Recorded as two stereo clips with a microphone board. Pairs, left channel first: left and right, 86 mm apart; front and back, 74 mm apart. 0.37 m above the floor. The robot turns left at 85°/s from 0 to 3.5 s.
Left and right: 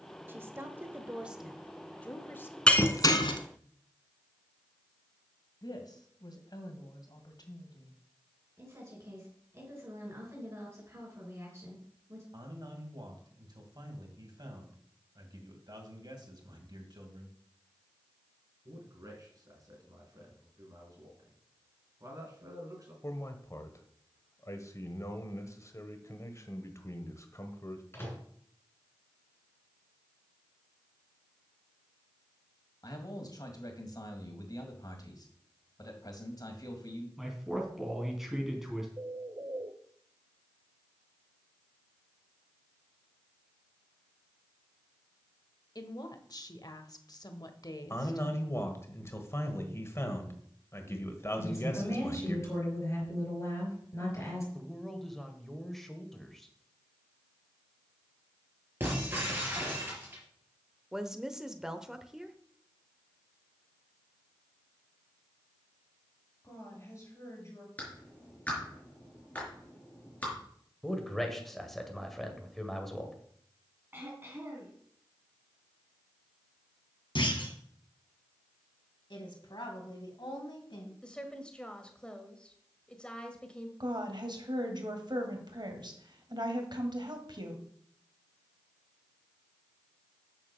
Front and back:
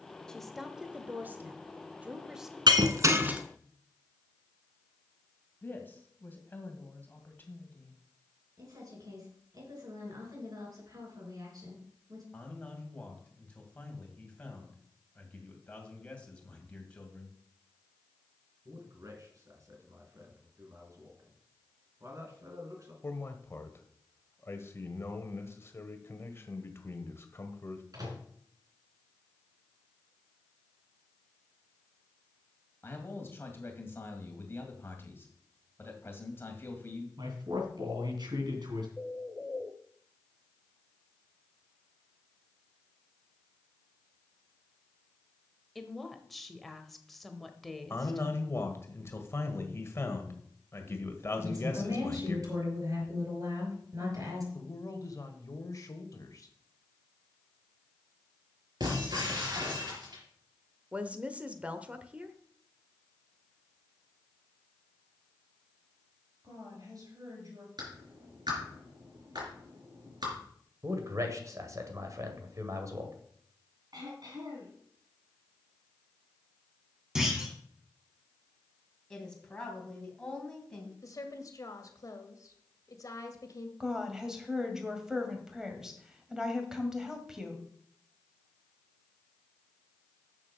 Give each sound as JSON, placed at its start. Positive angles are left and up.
{"t": 0.3, "sound": "a woman speaking", "azimuth_deg": -70, "distance_m": 1.1}
{"t": 2.7, "sound": "breaking glass", "azimuth_deg": 170, "distance_m": 1.0}
{"t": 5.6, "sound": "a woman speaking", "azimuth_deg": 60, "distance_m": 2.0}
{"t": 8.6, "sound": "a woman speaking", "azimuth_deg": -150, "distance_m": 5.0}
{"t": 12.3, "sound": "a man speaking", "azimuth_deg": -70, "distance_m": 2.5}
{"t": 18.6, "sound": "a man speaking", "azimuth_deg": -135, "distance_m": 4.0}
{"t": 23.0, "sound": "a man speaking", "azimuth_deg": 45, "distance_m": 1.3}
{"t": 27.9, "sound": "a microwave", "azimuth_deg": 150, "distance_m": 3.0}
{"t": 32.8, "sound": "a man speaking", "azimuth_deg": 55, "distance_m": 2.0}
{"t": 37.2, "sound": "a man speaking", "azimuth_deg": -175, "distance_m": 3.0}
{"t": 39.0, "sound": "a bird", "azimuth_deg": -75, "distance_m": 0.8}
{"t": 45.8, "sound": "a woman speaking", "azimuth_deg": 90, "distance_m": 1.2}
{"t": 47.9, "sound": "a man speaking", "azimuth_deg": 40, "distance_m": 1.6}
{"t": 51.4, "sound": "a woman speaking", "azimuth_deg": 145, "distance_m": 5.5}
{"t": 54.5, "sound": "a man speaking", "azimuth_deg": 5, "distance_m": 1.2}
{"t": 58.8, "sound": "breaking glass", "azimuth_deg": -155, "distance_m": 4.0}
{"t": 60.9, "sound": "a woman speaking", "azimuth_deg": -160, "distance_m": 0.8}
{"t": 66.4, "sound": "a woman speaking", "azimuth_deg": 145, "distance_m": 5.5}
{"t": 67.8, "sound": "a clap", "azimuth_deg": 160, "distance_m": 4.5}
{"t": 70.8, "sound": "a man speaking", "azimuth_deg": 175, "distance_m": 1.8}
{"t": 73.9, "sound": "throat clearing", "azimuth_deg": -155, "distance_m": 3.5}
{"t": 77.2, "sound": "a clunk", "azimuth_deg": 100, "distance_m": 2.0}
{"t": 79.1, "sound": "a woman speaking", "azimuth_deg": 80, "distance_m": 2.5}
{"t": 81.0, "sound": "a woman speaking", "azimuth_deg": 15, "distance_m": 1.7}
{"t": 83.8, "sound": "a woman speaking", "azimuth_deg": -100, "distance_m": 2.0}